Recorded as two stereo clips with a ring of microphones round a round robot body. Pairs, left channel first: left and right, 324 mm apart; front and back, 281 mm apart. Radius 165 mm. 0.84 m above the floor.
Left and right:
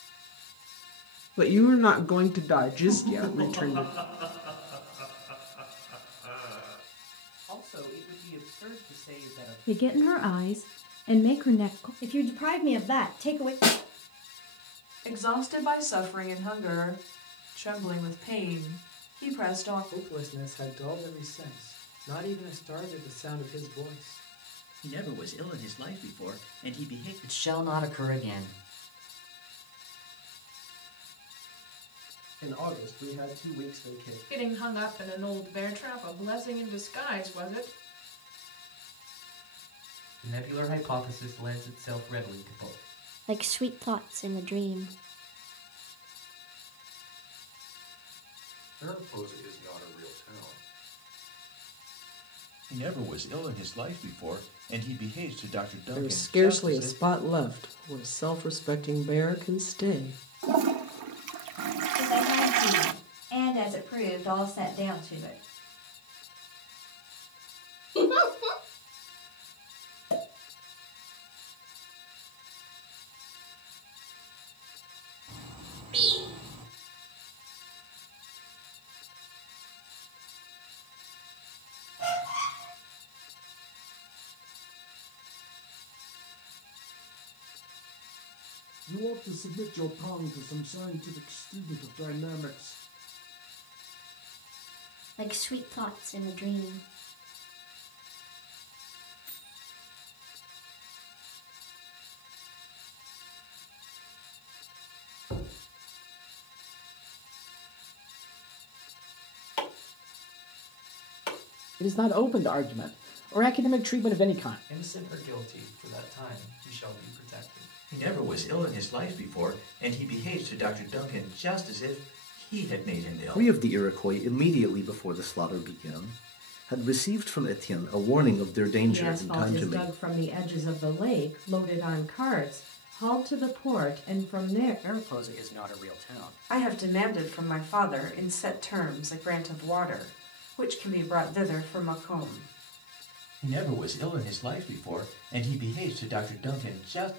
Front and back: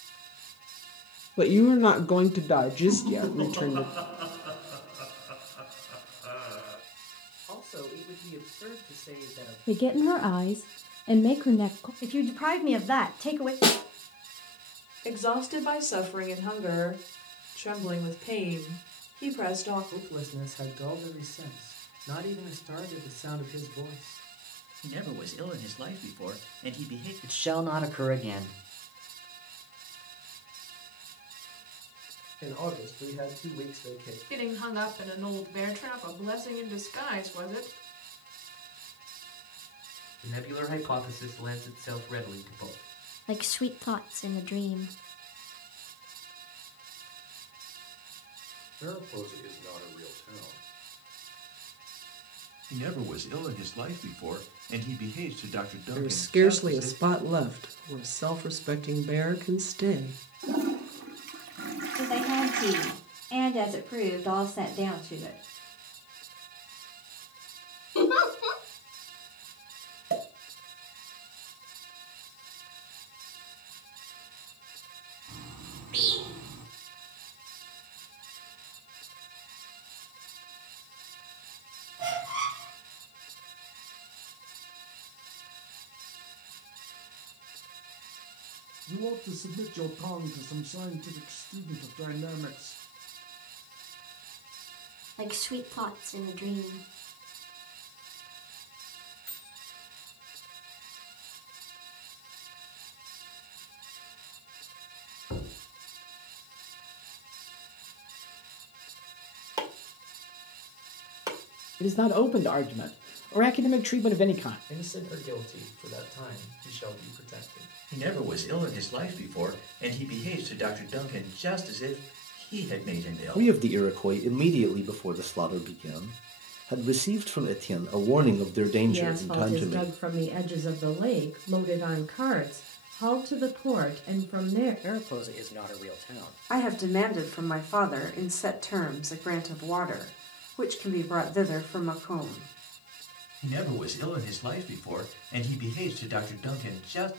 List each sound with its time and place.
1.4 s a woman speaking: 65° left, 0.7 m
2.9 s laughter: 140° left, 3 m
7.5 s a man speaking: 80° left, 3 m
9.7 s a woman speaking: 65° left, 0.6 m
12.0 s a woman speaking: 80° left, 0.9 m
13.6 s a snare drum: 70° left, 2 m
15.1 s a woman speaking: 65° left, 2.5 m
19.9 s a man speaking: 140° left, 2 m
24.8 s a man speaking: 145° left, 1.2 m
27.2 s a man speaking: 95° left, 1.8 m
32.4 s a man speaking: 80° left, 3.5 m
34.3 s a woman speaking: 135° left, 3 m
40.2 s a man speaking: 45° left, 3 m
43.3 s a woman speaking: 25° right, 0.5 m
48.8 s a man speaking: 120° left, 3.5 m
52.7 s a man speaking: 165° right, 1.3 m
56.0 s a woman speaking: 160° left, 1.0 m
60.4 s a toilet flushing: 120° right, 0.6 m
61.9 s a woman speaking: 85° left, 1.9 m
68.0 s a giggle: 15° left, 1.8 m
70.1 s a pop: 125° left, 3.5 m
75.3 s a bird: 165° right, 1.3 m
82.0 s a squeak: 135° left, 1.7 m
88.9 s a man speaking: 145° left, 1.0 m
95.2 s a woman speaking: 150° left, 2 m
99.3 s a microwave: 90° left, 4 m
105.3 s a thud: 40° left, 3 m
109.6 s chopping: 100° left, 3 m
111.8 s a man speaking: 30° left, 0.6 m
114.7 s a man speaking: 70° left, 4 m
117.9 s a man speaking: 125° left, 3.5 m
123.3 s a man speaking: 125° left, 1.0 m
128.9 s a woman speaking: 135° left, 1.2 m
134.8 s a man speaking: 60° left, 1.0 m
136.5 s a woman speaking: 80° left, 2 m
143.4 s a man speaking: 15° left, 2 m